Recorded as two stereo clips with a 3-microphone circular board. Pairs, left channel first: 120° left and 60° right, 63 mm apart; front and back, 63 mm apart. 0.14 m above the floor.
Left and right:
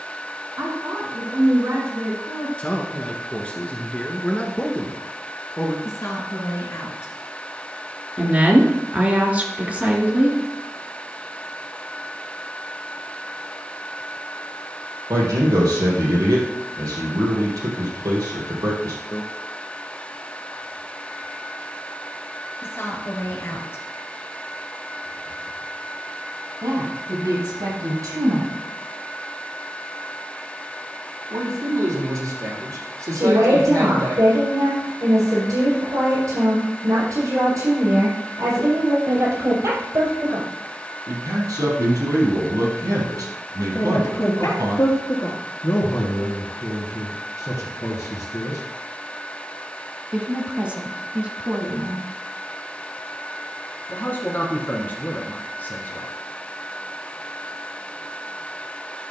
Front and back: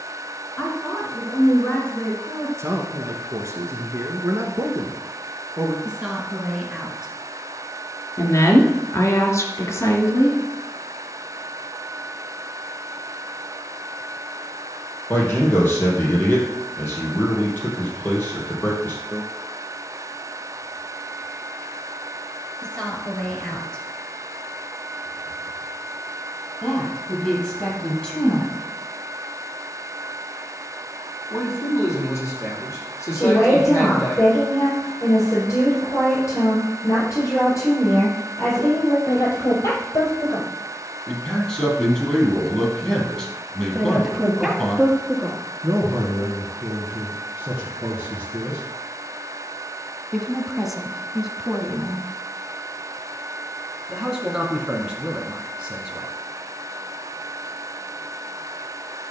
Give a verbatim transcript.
I thought it only rides where it could. Some, like horses and deer, were not bold enough or would stop the way out. And then? I asked excitedly. Why, Jingo, said the idiot, as he wearily took his place at the breakfast table. Stop the way out. That would be expecting too much. When feudalism was established, society he waved him off, begging him in a subdued, quiet tone not to draw too near, as if he were about to play back both the goal. He packs up into a roll of canvas, made fun of back both the goal. No honeymoon will go into such a place as this. Give him a present. He's poor, you know. The house will not be furnished, will it, Mark? Said his wife.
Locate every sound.
0.6 s a woman speaking: 55° right, 1.9 m
2.6 s a man speaking: 175° right, 1.8 m
5.8 s a woman speaking: 105° left, 2.5 m
8.2 s a woman speaking: 5° right, 2.5 m
15.1 s a man speaking: 60° right, 3.5 m
19.1 s a microwave: 160° left, 1.4 m
22.6 s a woman speaking: 75° left, 2.5 m
26.6 s a woman speaking: 75° right, 4.5 m
31.3 s a man speaking: 45° right, 5.5 m
33.1 s a woman speaking: 40° right, 6 m
39.1 s a woman speaking: 25° right, 4 m
41.1 s a man speaking: 75° right, 4.5 m
43.8 s a woman speaking: 100° left, 2.5 m
45.6 s a man speaking: 125° left, 2 m
50.1 s a woman speaking: 105° right, 1.2 m
53.9 s a man speaking: 120° left, 1.9 m